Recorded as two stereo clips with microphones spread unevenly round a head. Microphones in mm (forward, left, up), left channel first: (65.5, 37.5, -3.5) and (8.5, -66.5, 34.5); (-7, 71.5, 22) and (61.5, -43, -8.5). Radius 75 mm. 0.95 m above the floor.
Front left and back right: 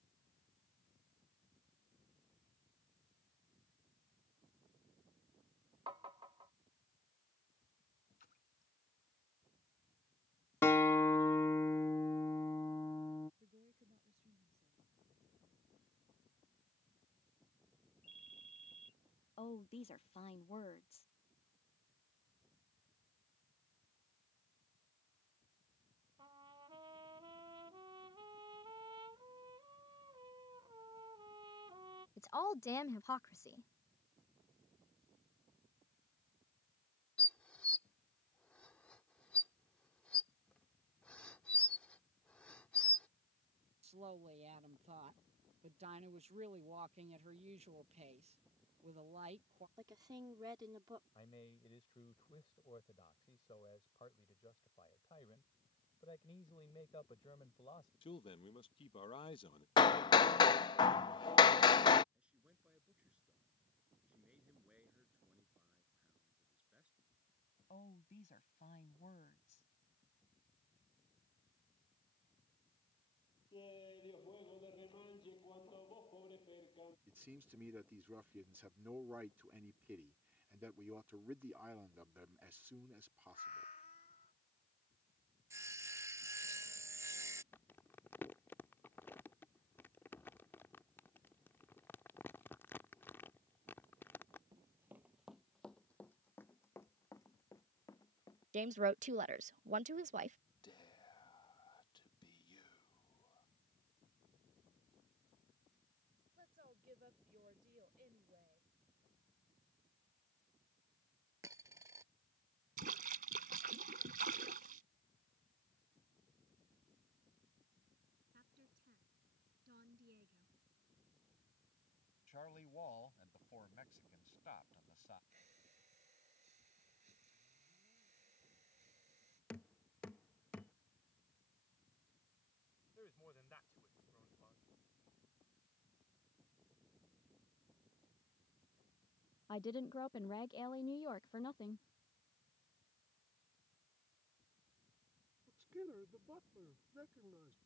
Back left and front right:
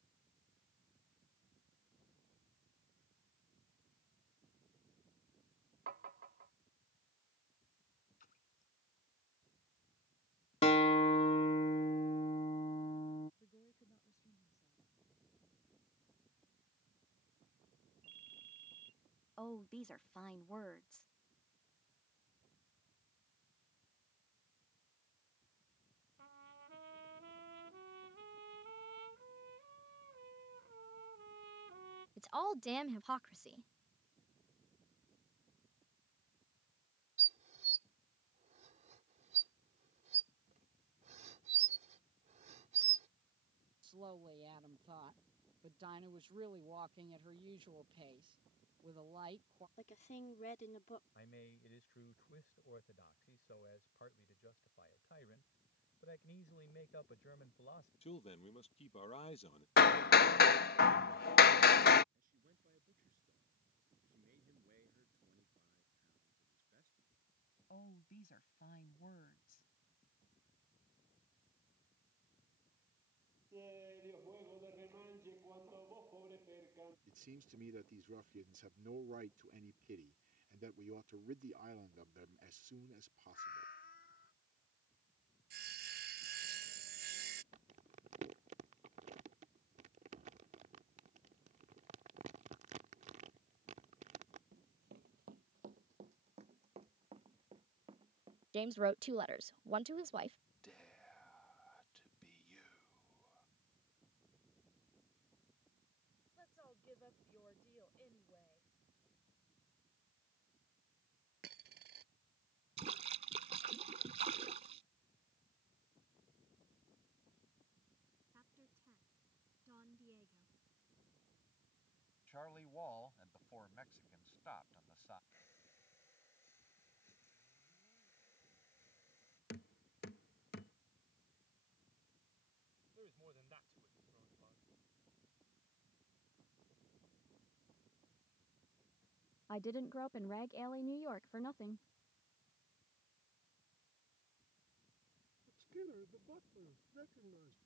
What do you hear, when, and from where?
5.9 s tapping: 65° right
8.2 s a splash: 100° left
10.6 s a guitar: 150° left
13.4 s a woman speaking: 170° right
18.0 s a ringtone: 80° right
19.4 s a woman speaking: 35° left
26.2 s a trumpet: 70° right
32.2 s a woman speaking: 20° left
37.2 s dishes clattering: 20° right
43.8 s a woman speaking: 85° right
49.8 s a woman speaking: 170° left
51.1 s a man speaking: 125° left
58.0 s a man speaking: 75° left
59.8 s hammering: 110° left
62.1 s a man speaking: 40° right
67.7 s a woman speaking: 105° left
73.5 s laughter: 10° left
77.1 s a man speaking: 40° right
83.3 s a cat meowing: 115° left
85.5 s sawing: 55° right
87.5 s crumpling: 20° right
94.5 s running footsteps: 85° right; by 98.4 s straight ahead
98.5 s a woman speaking: 90° right
100.6 s whispering: 30° left
106.4 s a woman speaking: 160° right
111.4 s a dropped coin: 55° right
112.8 s a splash: 115° right
118.3 s a woman speaking: 135° right
122.3 s a man speaking: 45° left
125.3 s breathing: 165° right
129.5 s knocking: 135° left
132.9 s a man speaking: 15° right
139.5 s a woman speaking: 50° left
145.5 s a man speaking: 45° right